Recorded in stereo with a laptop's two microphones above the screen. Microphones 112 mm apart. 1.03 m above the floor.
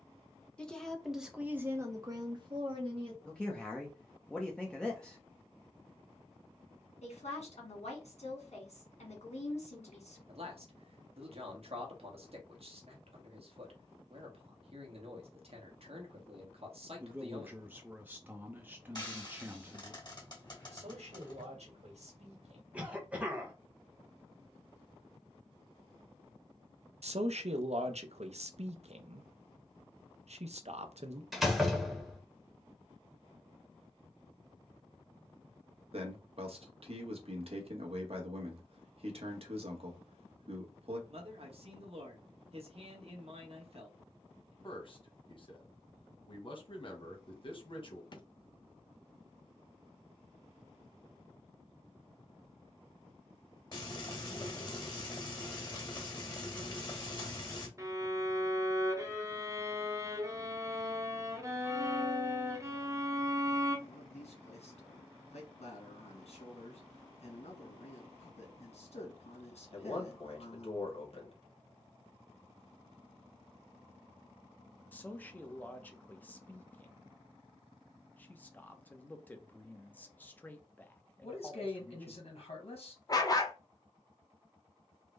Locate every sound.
0.6 s a woman speaking: 10° left (ahead or behind), 1.1 m; by 3.1 s 50° right (ahead or behind), 1.1 m
3.2 s a man speaking: 5° left (ahead or behind), 0.7 m
7.0 s a woman speaking: 80° left, 1.7 m
10.3 s a man speaking: 65° right (ahead or behind), 1.1 m
17.0 s a man speaking: 15° right (ahead or behind), 0.6 m
18.9 s frying: 40° left (ahead or behind), 1.9 m
20.7 s a man speaking: 75° right (ahead or behind), 1.5 m
22.7 s a cough: 10° right (ahead or behind), 1.0 m
27.0 s a man speaking: 75° right (ahead or behind), 0.5 m
31.3 s a door slam: centre (ahead or behind), 0.6 m
35.9 s a man speaking: 60° right (ahead or behind), 0.9 m
41.1 s a man speaking: 60° right (ahead or behind), 1.0 m
44.6 s a man speaking: 50° left (ahead or behind), 0.9 m
48.1 s a drawer: 45° left (ahead or behind), 0.6 m
53.7 s frying: 40° left (ahead or behind), 1.8 m
57.8 s a violin: 30° right (ahead or behind), 0.8 m
63.9 s a man speaking: 75° left (ahead or behind), 1.3 m
69.7 s a man speaking: 65° left (ahead or behind), 1.3 m
74.9 s a man speaking: 15° left (ahead or behind), 0.7 m
81.2 s a man speaking: 65° left (ahead or behind), 1.1 m
83.1 s a dog barking: 35° left (ahead or behind), 0.6 m